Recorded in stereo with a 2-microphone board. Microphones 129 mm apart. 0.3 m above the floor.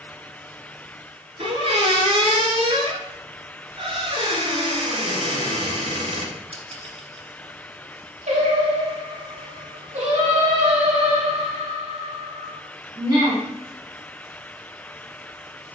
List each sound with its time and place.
1.4 s a squeak: 55° right (ahead or behind), 0.5 m
8.3 s singing: 70° right (ahead or behind), 0.9 m
12.9 s a woman speaking: 35° right (ahead or behind), 1.6 m